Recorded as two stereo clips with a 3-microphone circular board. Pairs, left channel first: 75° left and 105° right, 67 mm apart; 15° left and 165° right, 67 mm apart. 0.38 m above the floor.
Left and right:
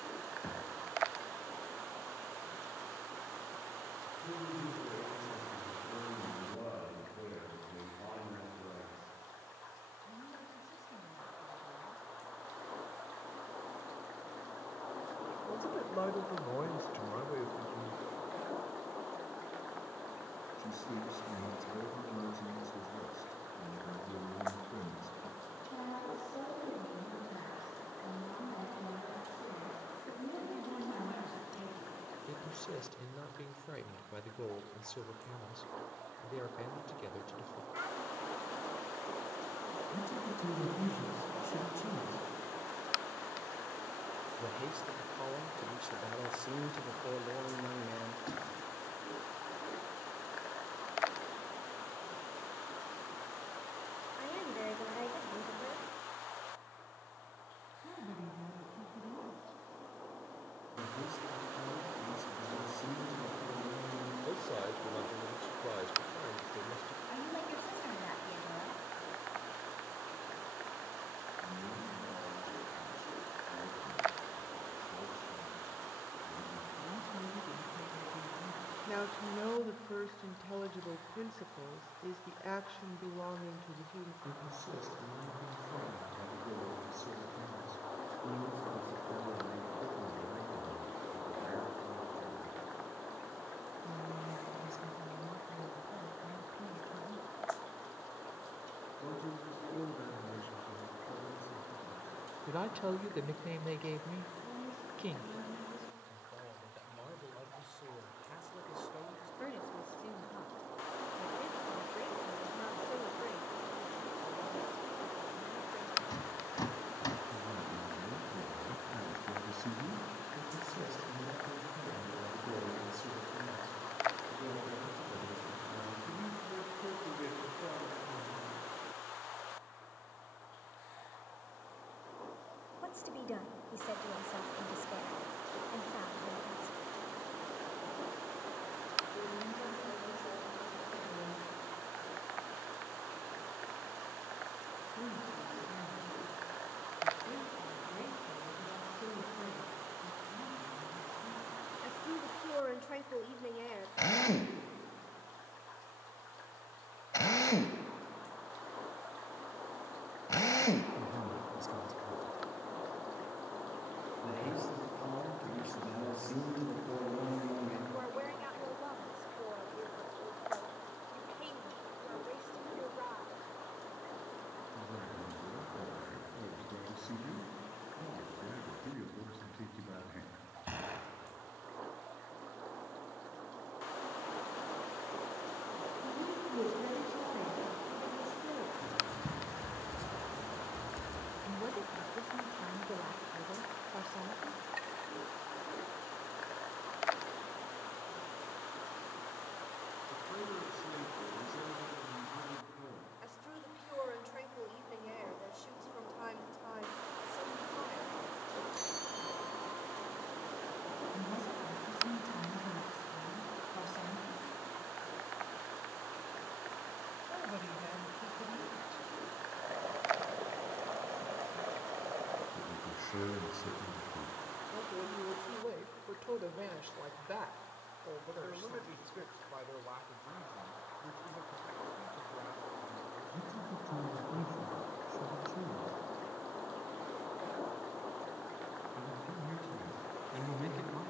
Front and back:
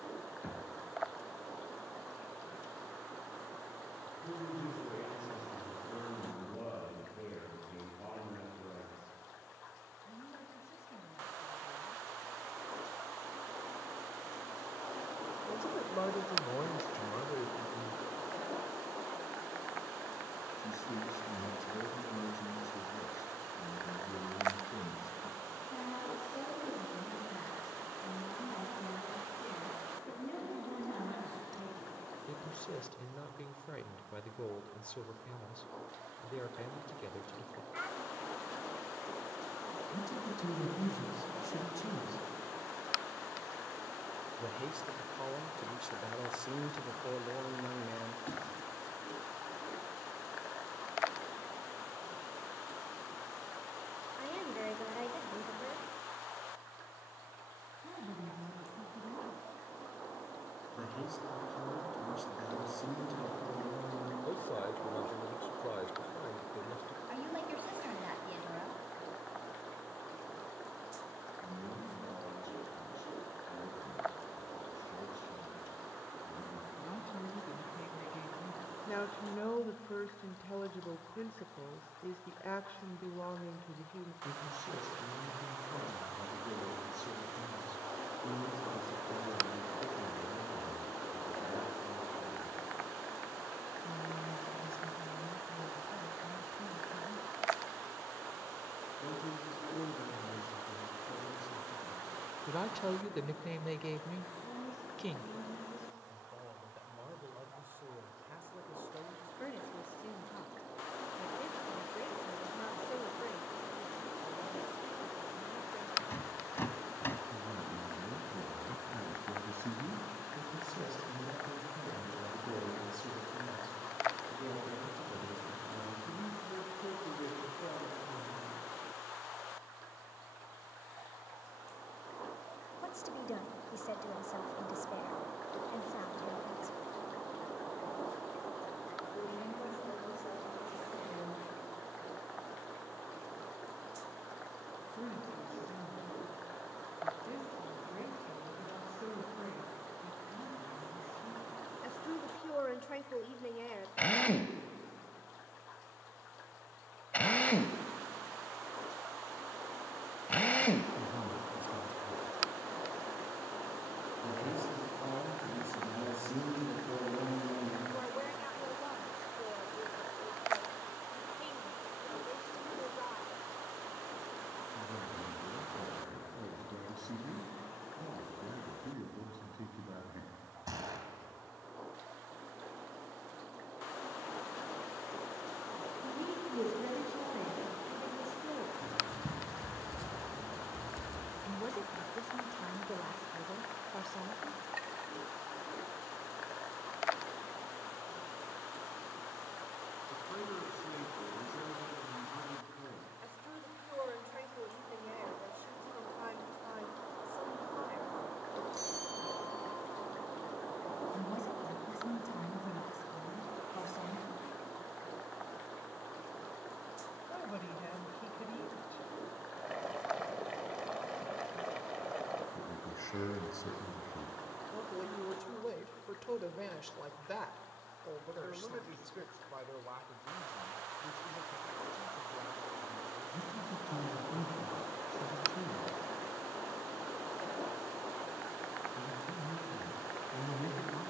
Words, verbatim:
It's a bit loud of a noise to my way of thinking. She sleeps and makes very noisy noises rest, and you can hear many things. Now, so in the past, and now I feel scared, but never one hour to take it. They persist in not being frightened by the gold and silver camels, and they are banded together to defeat them. Which of the two refusals should I choose? The haste of the calling to reach the battle seemed to the forlorn young man. I am very glad I did think of her. I wouldn't want to think of her. The haste of the calling to reach the battle seemed to the forlorn young man. Both sides were not a little surprised to find that they must have... Are you like your sister in that, Theodora? Not hungry, again. Now, to know the first intelligible principles is the action belonging to the human. They persist in not being frightened by the gold and silver camels. These are the superior men quickly awakening with the rarefied water. My man has never loved your heart more pure to me. What is your admiration for his cleverness and quickness? Did I tell you the nickname they gave me? King. The ball of that marvel of the sword passed like a stone. His furnace was soon hot, but this time Drakesel was not so afraid. He trembled when his spear hit my friend's back. My dear boy, I am glad to see you. They persist in not being frightened by the gold and silver camels, but they are banded together to defeat them. To be appropriate pronouns. What's to be done? He said to himself in despair, and found no answer. The Americans are deciding to take the hill. Words were still hot, but this time Drakesel was not so afraid. He trembled when he spoke. As through the pure and tranquil evening air. Muhammad is God's prophet. The haste of the call to reach the battle seemed to the forlorn young man. You are wearing out your lungs, poor, brutal old fellow. You pain me. You are wasting your ride. My dear boy, I was glad to see you. I was glad to hear your voice and take you by the hand. Believe he is ready to land with his clothes. And was it like this in the time of the last elder, Barsalmatha? The crater of Sleipner resembled an inverted cone. As through the pure and tranquil evening air there shoots from time to time a sudden fire. And was it like this in the time of the last elder, Barsalmatha? Nobody had what he could eat. It will be sure and certain with you. Luckily, you were too late, for Tota vanished like that. Oh, but their limit is fixed by their lack of reason, which is a capacity to grasp the universe. Which of the two refusals should I choose? I will put you to it, and will make it my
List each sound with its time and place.
0.4 s knocking: 140° left, 3 m
4.0 s a man speaking: 115° left, 10 m
10.0 s a woman speaking: 55° left, 2.5 m
15.5 s a man speaking: 40° left, 1.2 m
20.6 s a man speaking: 50° left, 4 m
25.6 s a woman speaking: 80° left, 9 m
30.4 s a man speaking: 175° left, 5.5 m
32.3 s a man speaking: 25° left, 1.3 m
37.7 s a child speaking: 95° right, 1.4 m
39.9 s a man speaking: 30° left, 3.5 m
44.4 s a man speaking: 130° right, 0.9 m
48.3 s a thud: 80° left, 6 m
54.2 s a woman speaking: 125° left, 1.2 m
57.8 s a woman speaking: 150° left, 2.5 m
60.8 s a man speaking: 105° left, 5.5 m
64.2 s a man speaking: 5° left, 1.1 m
67.1 s a woman speaking: 130° left, 3 m
71.4 s a man speaking: 150° right, 10 m
76.8 s a woman speaking: 55° right, 3.5 m
78.9 s a woman speaking: straight ahead, 0.8 m
84.2 s a man speaking: 140° right, 7.5 m
88.2 s a man speaking: 165° right, 4.5 m
93.8 s a woman speaking: 125° right, 1.8 m
99.0 s a man speaking: 20° left, 3.5 m
102.5 s a woman speaking: 75° right, 0.8 m
104.4 s a woman speaking: 20° right, 5.5 m
106.1 s a man speaking: 175° right, 1.7 m
109.4 s a woman speaking: 35° left, 1.0 m
116.0 s a rattle: 70° left, 0.9 m
117.3 s a man speaking: 115° right, 3.5 m
120.3 s a man speaking: 140° right, 9 m
126.0 s a man speaking: 10° left, 6 m
132.8 s a woman speaking: 30° left, 1.3 m
139.1 s a woman speaking: 70° left, 9.5 m
145.0 s a woman speaking: 145° left, 6 m
151.8 s a woman speaking: 40° left, 0.8 m
154.0 s a drill: 80° left, 1.3 m
161.0 s a man speaking: 105° right, 2 m
164.2 s a man speaking: 145° left, 8.5 m
167.9 s a woman speaking: 50° right, 1.2 m
174.7 s a man speaking: 175° left, 5 m
180.7 s a gunshot: 165° right, 3 m
186.0 s a woman speaking: 130° right, 6 m
188.8 s writing: 140° right, 7 m
191.4 s a woman speaking: 70° right, 0.9 m
194.7 s a clink: 145° right, 0.8 m
200.1 s a man speaking: 60° left, 4 m
203.2 s a woman speaking: 170° left, 1.5 m
208.7 s a bell: 170° left, 4 m
211.1 s a woman speaking: 55° left, 3.5 m
217.3 s a woman speaking: 40° right, 1.8 m
219.6 s boiling: 95° right, 1.6 m
222.6 s a man speaking: 50° left, 3.5 m
224.7 s a woman speaking: 65° right, 1.2 m
228.2 s a man speaking: 145° right, 1.1 m
233.3 s a man speaking: 70° right, 4.5 m
238.9 s a man speaking: 25° right, 3.5 m